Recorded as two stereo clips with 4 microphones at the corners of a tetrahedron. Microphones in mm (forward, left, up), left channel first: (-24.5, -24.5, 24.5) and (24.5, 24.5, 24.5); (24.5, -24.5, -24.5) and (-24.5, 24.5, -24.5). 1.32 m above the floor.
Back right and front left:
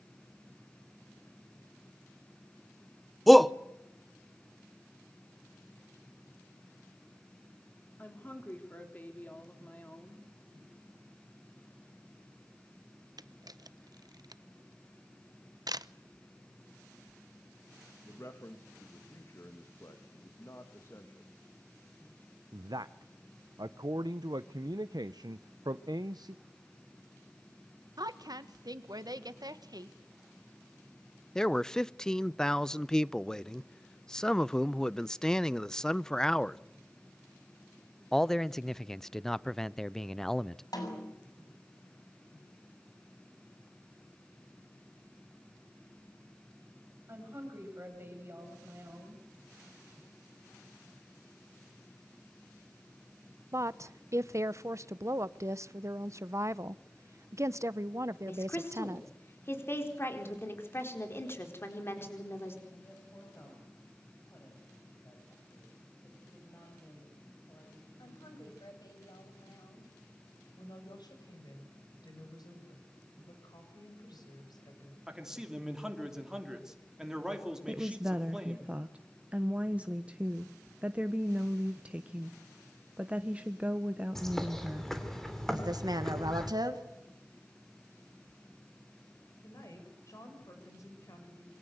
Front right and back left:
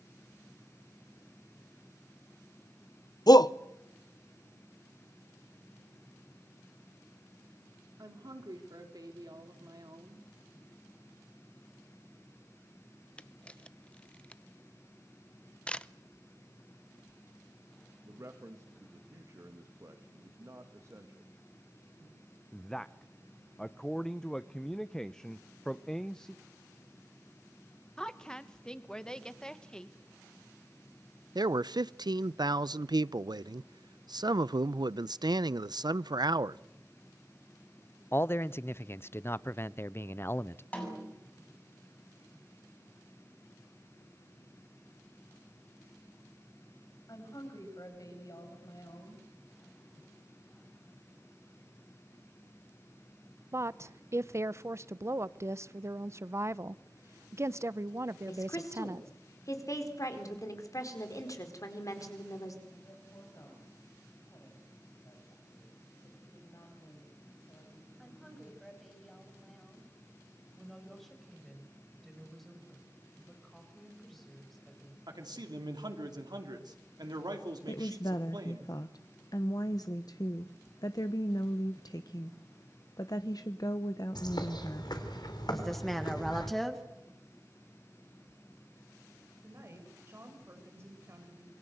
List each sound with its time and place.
3.3 s a shout: 45° right, 0.8 m
8.0 s a woman speaking: 160° left, 4 m
13.2 s a camera shutter: 30° left, 0.7 m
18.1 s a man speaking: straight behind, 2 m
22.5 s a man speaking: 35° left, 0.7 m
28.0 s a woman speaking: 35° left, 1.6 m
31.4 s a man speaking: 145° left, 0.5 m
38.1 s a man speaking: 55° right, 0.6 m
40.7 s a snare drum: 115° right, 7 m
47.1 s a woman speaking: 10° right, 7.5 m
53.5 s a woman speaking: 85° left, 0.8 m
58.3 s a woman speaking: 85° right, 4.5 m
62.7 s a woman speaking: 85° right, 7 m
68.0 s a woman speaking: 130° right, 6.5 m
70.6 s a woman speaking: 130° right, 7 m
75.1 s a man speaking: 125° left, 3 m
77.7 s a woman speaking: 25° right, 1.0 m
84.2 s a bird: 50° right, 3.5 m
85.5 s a woman speaking: 40° left, 1.7 m
89.4 s a woman speaking: 175° right, 6.5 m